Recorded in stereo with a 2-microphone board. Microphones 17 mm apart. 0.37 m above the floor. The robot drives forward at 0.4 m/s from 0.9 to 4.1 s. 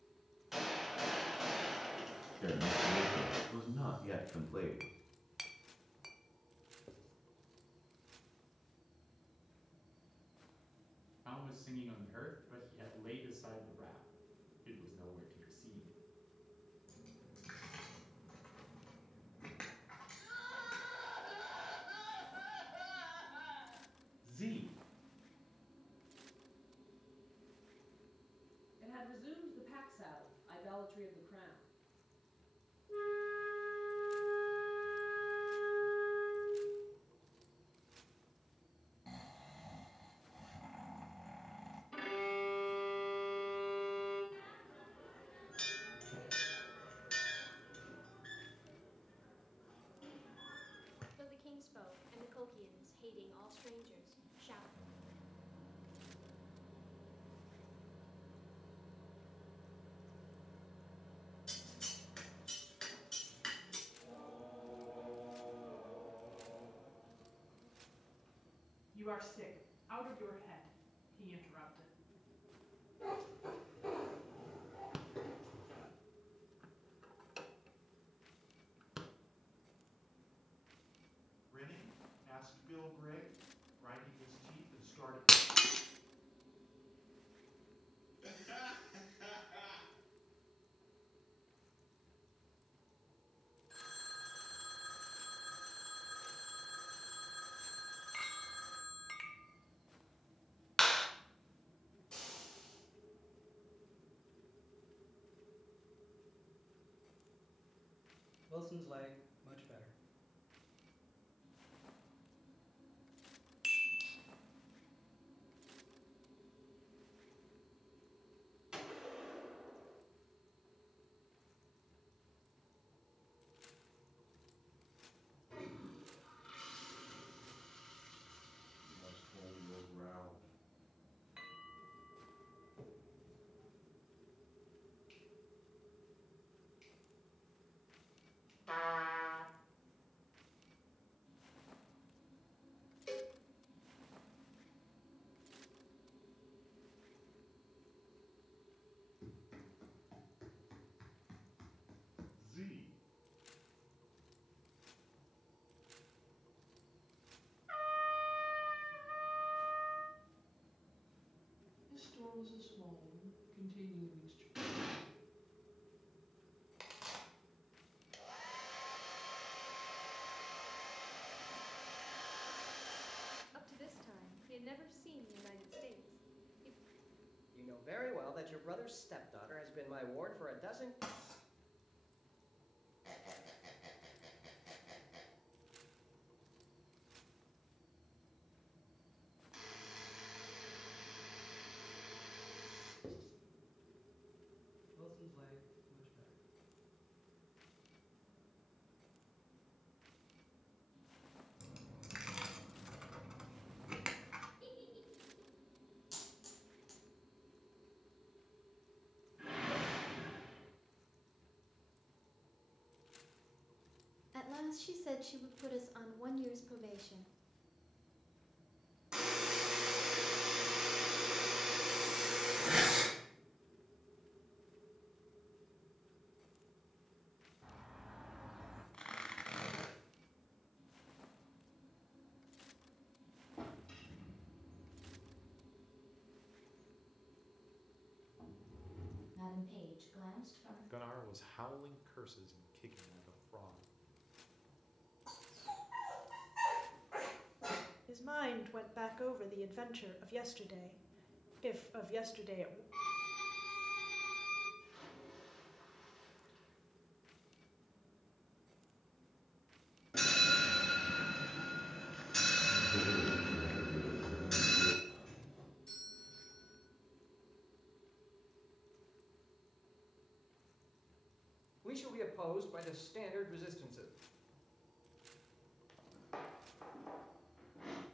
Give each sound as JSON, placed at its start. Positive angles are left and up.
{"t": 0.5, "sound": "a gunshot", "side_deg": -20, "distance_m": 2.5}
{"t": 2.4, "sound": "a man speaking", "side_deg": 25, "distance_m": 4.0}
{"t": 4.8, "sound": "a clink", "side_deg": -20, "distance_m": 0.7}
{"t": 6.9, "sound": "writing", "side_deg": 45, "distance_m": 0.9}
{"t": 11.2, "sound": "a man speaking", "side_deg": -60, "distance_m": 3.5}
{"t": 16.9, "sound": "a dropped coin", "side_deg": 80, "distance_m": 2.5}
{"t": 20.2, "sound": "crying", "side_deg": -40, "distance_m": 2.0}
{"t": 24.2, "sound": "a man speaking", "side_deg": 55, "distance_m": 1.8}
{"t": 28.8, "sound": "a woman speaking", "side_deg": 20, "distance_m": 5.5}
{"t": 32.9, "sound": "a flute", "side_deg": 45, "distance_m": 5.0}
{"t": 39.1, "sound": "snoring", "side_deg": 5, "distance_m": 0.9}
{"t": 41.9, "sound": "a violin", "side_deg": 30, "distance_m": 1.6}
{"t": 44.3, "sound": "a bell", "side_deg": 80, "distance_m": 1.1}
{"t": 51.2, "sound": "a woman speaking", "side_deg": -10, "distance_m": 1.1}
{"t": 54.7, "sound": "a microwave", "side_deg": -35, "distance_m": 2.5}
{"t": 61.5, "sound": "scissors", "side_deg": 25, "distance_m": 2.5}
{"t": 63.9, "sound": "singing", "side_deg": 20, "distance_m": 1.7}
{"t": 68.9, "sound": "a woman speaking", "side_deg": 45, "distance_m": 4.0}
{"t": 73.0, "sound": "a cat meowing", "side_deg": 35, "distance_m": 4.5}
{"t": 74.9, "sound": "a rattle", "side_deg": -25, "distance_m": 0.6}
{"t": 81.5, "sound": "a man speaking", "side_deg": 65, "distance_m": 4.5}
{"t": 85.3, "sound": "breaking glass", "side_deg": 35, "distance_m": 0.7}
{"t": 88.2, "sound": "laughter", "side_deg": 30, "distance_m": 5.0}
{"t": 93.7, "sound": "a phone ringing", "side_deg": 25, "distance_m": 1.2}
{"t": 98.1, "sound": "a clink", "side_deg": 20, "distance_m": 0.7}
{"t": 100.8, "sound": "a clap", "side_deg": 20, "distance_m": 1.0}
{"t": 102.1, "sound": "frying", "side_deg": 65, "distance_m": 4.0}
{"t": 108.5, "sound": "a man speaking", "side_deg": 5, "distance_m": 1.8}
{"t": 113.6, "sound": "a chime", "side_deg": -25, "distance_m": 0.7}
{"t": 118.7, "sound": "a gunshot", "side_deg": -65, "distance_m": 4.5}
{"t": 125.5, "sound": "a toilet flushing", "side_deg": 45, "distance_m": 2.0}
{"t": 128.8, "sound": "a man speaking", "side_deg": 65, "distance_m": 3.0}
{"t": 131.4, "sound": "a bell", "side_deg": -40, "distance_m": 1.8}
{"t": 132.8, "sound": "a finger snap", "side_deg": -25, "distance_m": 4.0}
{"t": 138.7, "sound": "a trumpet", "side_deg": 40, "distance_m": 1.4}
{"t": 143.1, "sound": "a cowbell", "side_deg": 20, "distance_m": 1.5}
{"t": 149.2, "sound": "running footsteps", "side_deg": 20, "distance_m": 5.0}
{"t": 152.4, "sound": "a man speaking", "side_deg": -50, "distance_m": 3.0}
{"t": 157.7, "sound": "a trumpet", "side_deg": -55, "distance_m": 1.0}
{"t": 161.9, "sound": "a woman speaking", "side_deg": 5, "distance_m": 3.5}
{"t": 164.6, "sound": "an explosion", "side_deg": -20, "distance_m": 2.5}
{"t": 166.8, "sound": "a crack", "side_deg": -25, "distance_m": 1.6}
{"t": 168.1, "sound": "a hair dryer", "side_deg": 20, "distance_m": 0.6}
{"t": 173.5, "sound": "a woman speaking", "side_deg": -5, "distance_m": 1.0}
{"t": 175.7, "sound": "a cowbell", "side_deg": -20, "distance_m": 4.0}
{"t": 177.6, "sound": "a man speaking", "side_deg": 5, "distance_m": 1.0}
{"t": 181.0, "sound": "writing", "side_deg": 15, "distance_m": 3.5}
{"t": 183.0, "sound": "a squeak", "side_deg": 0, "distance_m": 2.5}
{"t": 189.5, "sound": "a buzzer", "side_deg": -40, "distance_m": 2.0}
{"t": 193.0, "sound": "writing", "side_deg": -35, "distance_m": 1.9}
{"t": 194.9, "sound": "a man speaking", "side_deg": 75, "distance_m": 3.0}
{"t": 201.6, "sound": "a dropped coin", "side_deg": -40, "distance_m": 0.9}
{"t": 204.6, "sound": "a giggle", "side_deg": 20, "distance_m": 5.5}
{"t": 206.1, "sound": "a dropped coin", "side_deg": 0, "distance_m": 1.9}
{"t": 209.4, "sound": "a whoosh", "side_deg": -55, "distance_m": 4.0}
{"t": 214.3, "sound": "a woman speaking", "side_deg": -15, "distance_m": 1.0}
{"t": 219.1, "sound": "a buzzer", "side_deg": -60, "distance_m": 3.0}
{"t": 227.6, "sound": "a bird", "side_deg": -35, "distance_m": 1.9}
{"t": 228.9, "sound": "tearing paper", "side_deg": 75, "distance_m": 0.9}
{"t": 233.6, "sound": "a drawer", "side_deg": 65, "distance_m": 5.0}
{"t": 239.3, "sound": "a woman speaking", "side_deg": -5, "distance_m": 4.5}
{"t": 240.9, "sound": "a man speaking", "side_deg": -20, "distance_m": 0.9}
{"t": 245.3, "sound": "a dog barking", "side_deg": 40, "distance_m": 4.5}
{"t": 248.1, "sound": "a woman speaking", "side_deg": -30, "distance_m": 0.9}
{"t": 252.9, "sound": "a violin", "side_deg": 50, "distance_m": 0.8}
{"t": 254.8, "sound": "a splash", "side_deg": 10, "distance_m": 5.5}
{"t": 260.1, "sound": "a bell", "side_deg": 20, "distance_m": 1.0}
{"t": 265.0, "sound": "a doorbell", "side_deg": 40, "distance_m": 5.0}
{"t": 271.8, "sound": "a man speaking", "side_deg": 25, "distance_m": 1.3}
{"t": 275.9, "sound": "footsteps", "side_deg": 35, "distance_m": 1.0}